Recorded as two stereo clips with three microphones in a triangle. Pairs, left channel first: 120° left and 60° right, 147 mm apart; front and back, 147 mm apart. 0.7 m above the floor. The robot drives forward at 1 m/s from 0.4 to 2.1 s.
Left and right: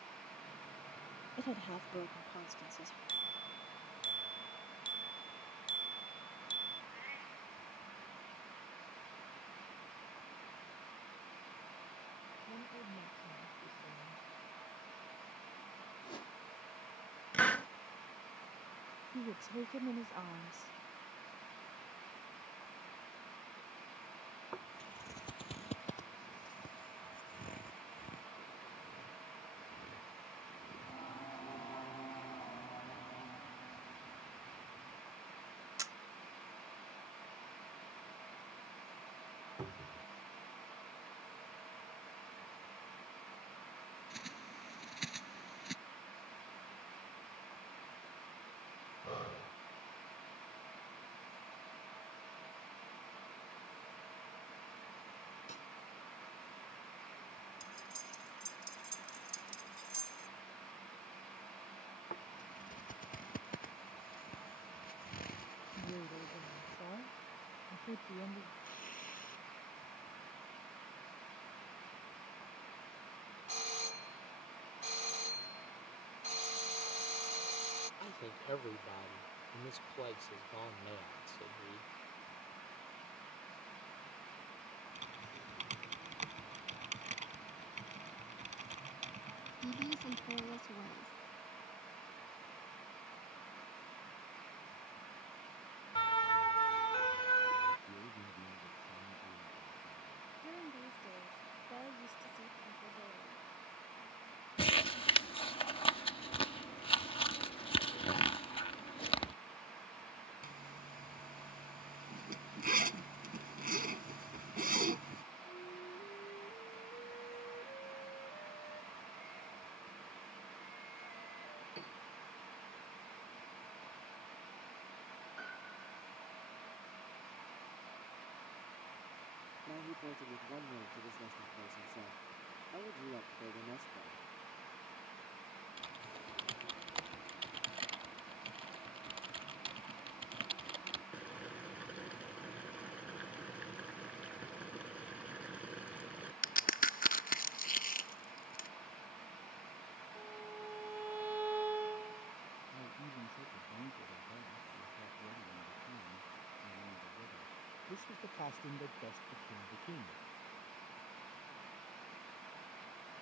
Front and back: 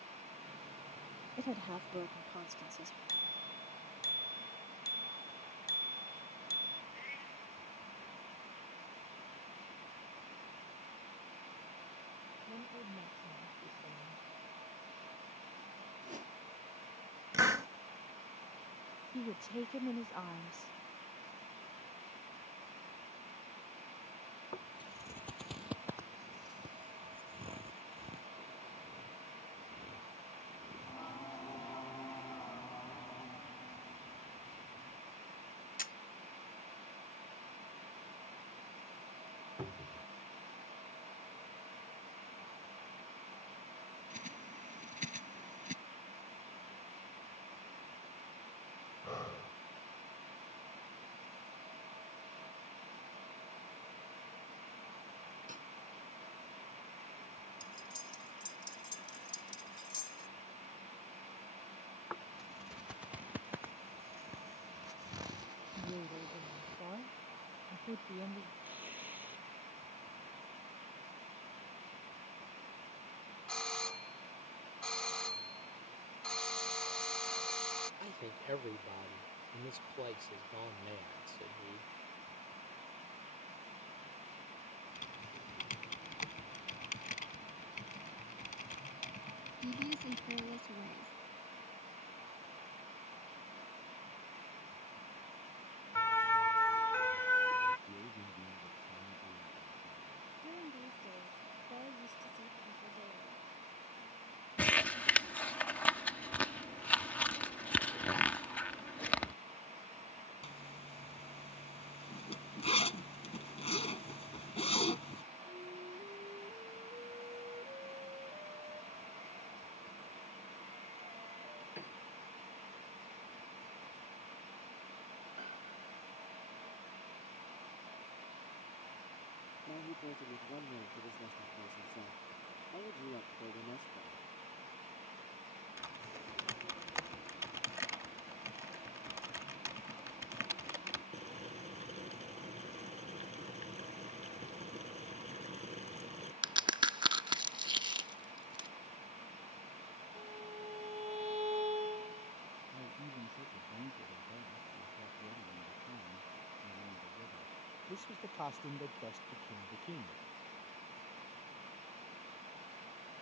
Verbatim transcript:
It had half-broken Constance's heart. When I'd met him before. He would take him in his arms. Rolled over on his side and put the end of I think everybody in this place has gone mad, said he. Devious and careless ways. Golden beam that shines bright like gold. During these days, Belle used to see her uncle daily. Now he pointed with one hand to this nesting place and said, "How would you like to build a nest there?" Had even such a banquet of bodies were kept ready in the tomb around the river. This was the costume that best became the king.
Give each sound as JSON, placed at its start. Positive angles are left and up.
{"t": 1.4, "sound": "a woman speaking", "azimuth_deg": 115}
{"t": 3.1, "sound": "a bicycle bell", "azimuth_deg": 65}
{"t": 6.9, "sound": "a cat meowing", "azimuth_deg": 15}
{"t": 12.5, "sound": "a woman speaking", "azimuth_deg": 140}
{"t": 16.0, "sound": "a whoosh", "azimuth_deg": 170}
{"t": 17.3, "sound": "a hiss", "azimuth_deg": 180}
{"t": 19.1, "sound": "a woman speaking", "azimuth_deg": -80}
{"t": 24.5, "sound": "footsteps", "azimuth_deg": 20}
{"t": 30.7, "sound": "singing", "azimuth_deg": 65}
{"t": 35.8, "sound": "a camera shutter", "azimuth_deg": 10}
{"t": 39.6, "sound": "a cupboard door", "azimuth_deg": -120}
{"t": 44.1, "sound": "a bird", "azimuth_deg": -150}
{"t": 49.0, "sound": "breathing", "azimuth_deg": 65}
{"t": 55.5, "sound": "a snare drum", "azimuth_deg": 155}
{"t": 57.6, "sound": "cutlery clinking", "azimuth_deg": -60}
{"t": 62.1, "sound": "footsteps", "azimuth_deg": 90}
{"t": 65.8, "sound": "a woman speaking", "azimuth_deg": 140}
{"t": 68.6, "sound": "tearing paper", "azimuth_deg": 100}
{"t": 73.5, "sound": "a doorbell", "azimuth_deg": -85}
{"t": 78.0, "sound": "a man speaking", "azimuth_deg": 165}
{"t": 85.0, "sound": "typing on a keyboard", "azimuth_deg": -25}
{"t": 89.6, "sound": "a woman speaking", "azimuth_deg": -175}
{"t": 96.0, "sound": "a siren", "azimuth_deg": 70}
{"t": 97.9, "sound": "a man speaking", "azimuth_deg": 85}
{"t": 100.4, "sound": "a woman speaking", "azimuth_deg": -145}
{"t": 104.6, "sound": "crumpling", "azimuth_deg": 75}
{"t": 110.4, "sound": "a zipper", "azimuth_deg": -45}
{"t": 115.5, "sound": "a flute", "azimuth_deg": 135}
{"t": 121.8, "sound": "a piano", "azimuth_deg": -105}
{"t": 125.4, "sound": "a piano", "azimuth_deg": -150}
{"t": 129.7, "sound": "a man speaking", "azimuth_deg": 0}
{"t": 135.8, "sound": "typing on a keyboard", "azimuth_deg": -110}
{"t": 141.1, "sound": "boiling", "azimuth_deg": -140}
{"t": 146.4, "sound": "a crack", "azimuth_deg": 125}
{"t": 150.2, "sound": "a violin", "azimuth_deg": -140}
{"t": 152.7, "sound": "a man speaking", "azimuth_deg": 145}
{"t": 157.9, "sound": "a man speaking", "azimuth_deg": 90}